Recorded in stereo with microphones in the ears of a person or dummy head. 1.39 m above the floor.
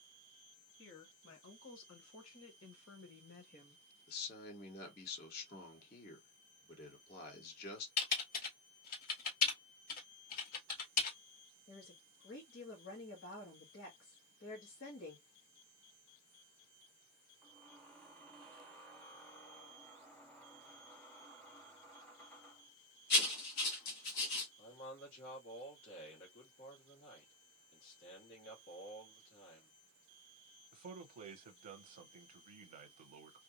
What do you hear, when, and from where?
0.8 s a woman speaking: 75° left (ahead or behind), 1.8 m; by 3.9 s 35° left (ahead or behind), 1.2 m
4.1 s a man speaking: 60° left (ahead or behind), 1.7 m
8.0 s typing on a keyboard: 55° left (ahead or behind), 1.8 m
11.7 s a woman speaking: 65° left (ahead or behind), 1.5 m
17.4 s a squeak: 5° left (ahead or behind), 1.3 m
23.1 s writing: 55° left (ahead or behind), 1.4 m
24.6 s a man speaking: 75° left (ahead or behind), 2 m
30.7 s a man speaking: 45° right (ahead or behind), 0.8 m